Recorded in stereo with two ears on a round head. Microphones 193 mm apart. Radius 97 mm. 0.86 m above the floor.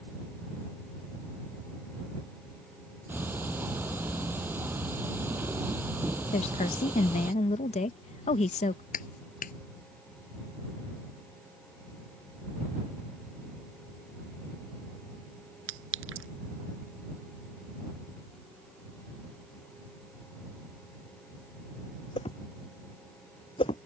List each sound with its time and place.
3.1 s ticking: 10° right (ahead or behind)
6.3 s a woman speaking: 30° left (ahead or behind)
8.9 s a clap: 40° left (ahead or behind)
15.7 s a clink: 60° right (ahead or behind)
22.2 s a whoosh: 25° left (ahead or behind)